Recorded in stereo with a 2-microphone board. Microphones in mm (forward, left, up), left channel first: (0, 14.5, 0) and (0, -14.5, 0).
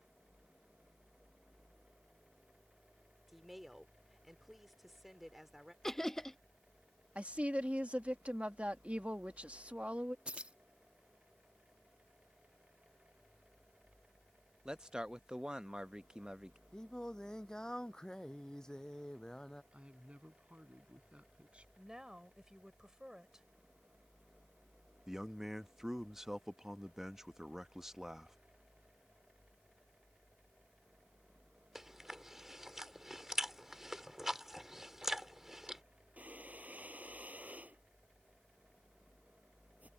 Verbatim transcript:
Mail, and please to send it as direct. I see that he is a victim of that evil witch's swallow. Let's start with the one, Mavriki Mavriki. People think I'm crazy, but I'm not. I have never parted with that picture. Now, if you would prefer it. The young man threw himself upon the bench with a reckless laugh.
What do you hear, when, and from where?
3.3 s a woman speaking: 10° right (ahead or behind)
5.8 s laughter: 15° left (ahead or behind)
7.2 s a woman speaking: 55° right (ahead or behind)
10.2 s keys jangling: 45° right (ahead or behind)
14.7 s a man speaking: 35° right (ahead or behind)
16.7 s singing: 25° left (ahead or behind)
19.7 s a woman speaking: 45° right (ahead or behind)
21.8 s a woman speaking: 20° right (ahead or behind)
25.1 s a man speaking: 20° right (ahead or behind)
31.8 s chewing: 15° right (ahead or behind)
36.2 s breathing: 70° right (ahead or behind)